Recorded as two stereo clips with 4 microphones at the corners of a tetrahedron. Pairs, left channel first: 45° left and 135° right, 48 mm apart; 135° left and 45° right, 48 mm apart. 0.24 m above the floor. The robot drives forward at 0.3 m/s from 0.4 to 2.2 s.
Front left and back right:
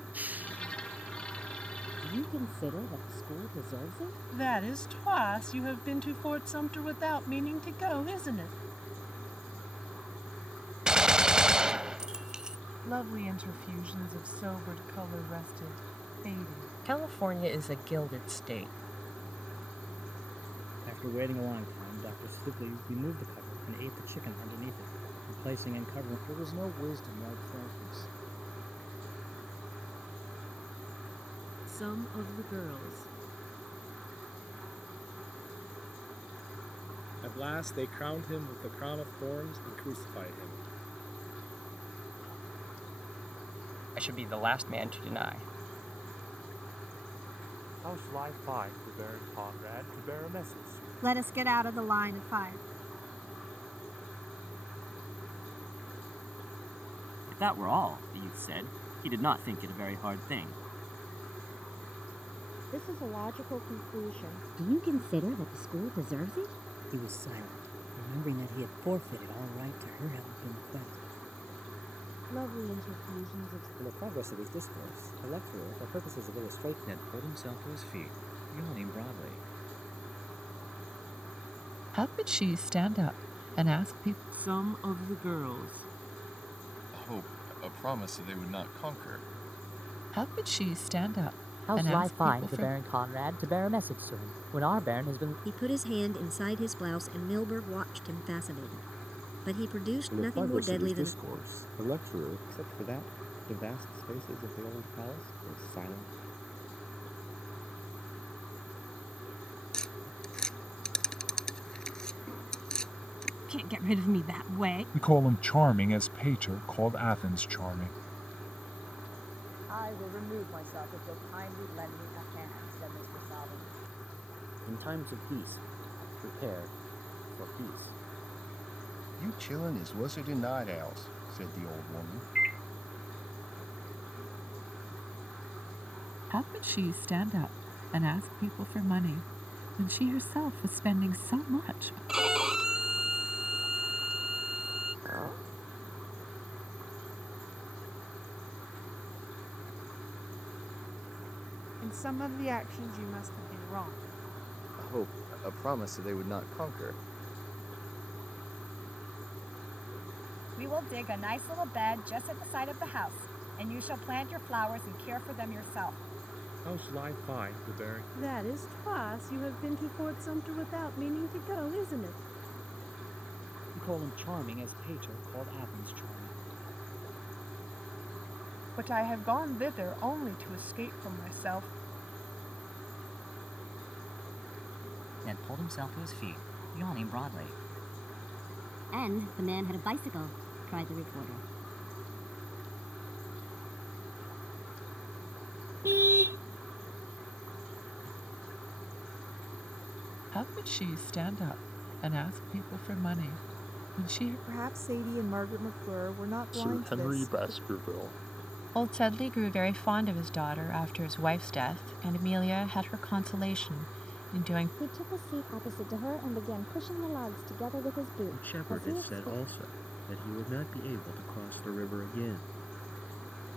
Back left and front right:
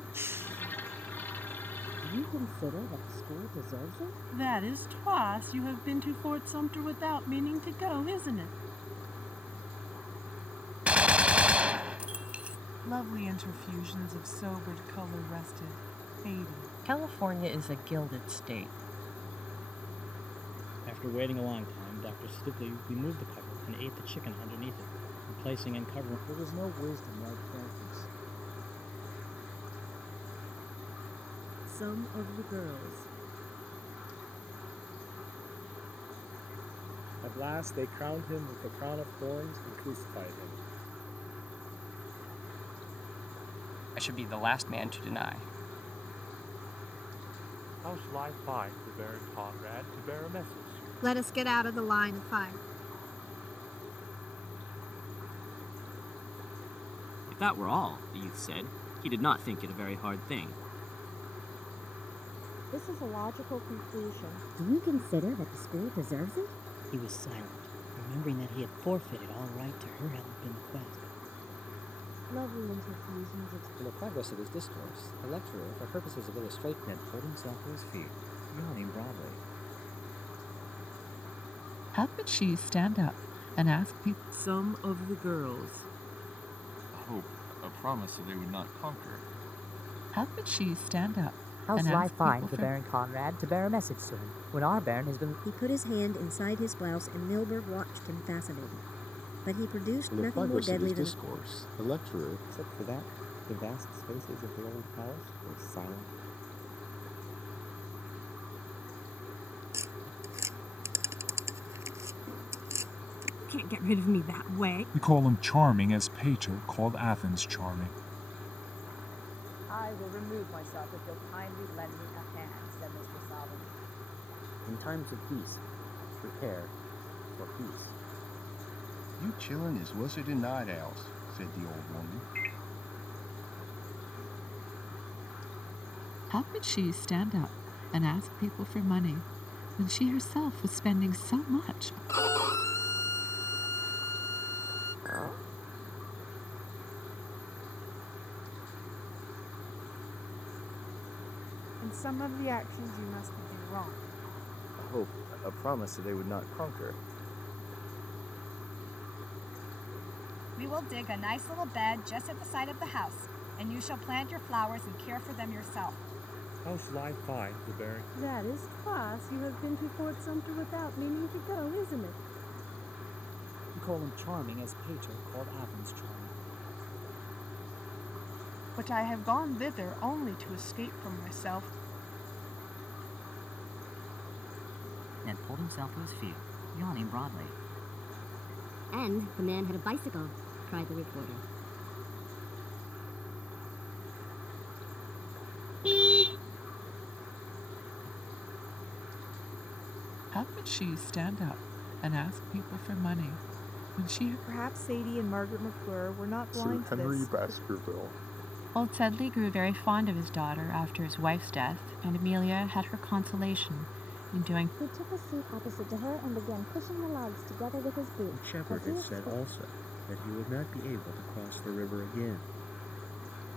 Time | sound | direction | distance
0.1 | a hiss | 80° right | ?
2.0 | a woman speaking | 40° right | ?
4.3 | a woman speaking | 20° right | ?
10.9 | a gunshot | 80° right | ?
12.8 | a woman speaking | 105° right | ?
16.9 | a woman speaking | 30° right | ?
20.9 | a man speaking | 155° right | ?
26.3 | a man speaking | 130° left | ?
31.7 | a woman speaking | 45° right | ?
37.2 | a man speaking | 35° right | ?
44.0 | a man speaking | 140° right | ?
47.8 | a man speaking | 105° right | ?
51.0 | a woman speaking | 130° right | ?
57.3 | a man speaking | 145° right | ?
62.7 | a woman speaking | 110° left | ?
64.6 | a woman speaking | 65° right | ?
66.9 | a man speaking | 150° right | ?
72.3 | a woman speaking | 40° right | ?
73.8 | a man speaking | 150° right | ?
76.8 | a man speaking | 145° left | ?
81.9 | a woman speaking | 170° left | ?
84.3 | a woman speaking | 85° right | ?
86.9 | a man speaking | 40° right | ?
90.1 | a woman speaking | 50° right | ?
91.7 | a man speaking | 85° right | ?
95.5 | a woman speaking | 140° left | ?
100.1 | a man speaking | 150° right | ?
102.5 | a man speaking | 110° left | ?
109.7 | tapping | 30° right | ?
113.4 | a woman speaking | 160° left | ?
114.9 | a man speaking | 40° left | ?
119.7 | a woman speaking | straight behind | ?
124.7 | a man speaking | 175° right | ?
129.2 | a man speaking | 120° left | ?
132.3 | a microwave | 165° left | ?
136.3 | a woman speaking | 150° right | ?
142.1 | a violin | 150° left | ?
145.1 | a clink | 110° right | ?
151.8 | a woman speaking | 145° left | ?
154.8 | a man speaking | 135° left | ?
160.6 | a woman speaking | 105° right | ?
166.7 | a man speaking | 170° left | ?
168.2 | a woman speaking | 130° left | ?
173.8 | a man speaking | 80° right | ?
178.8 | a woman speaking | 165° right | ?
185.2 | a man speaking | 25° right | ?
188.9 | a woman speaking | 90° right | ?
195.8 | a car horn | 110° right | ?
200.3 | a woman speaking | 80° left | ?
204.5 | a woman speaking | 150° right | ?
206.5 | a man speaking | 50° right | ?
208.8 | a woman speaking | 15° right | ?
214.8 | a woman speaking | 40° right | ?
218.3 | a man speaking | 90° left | ?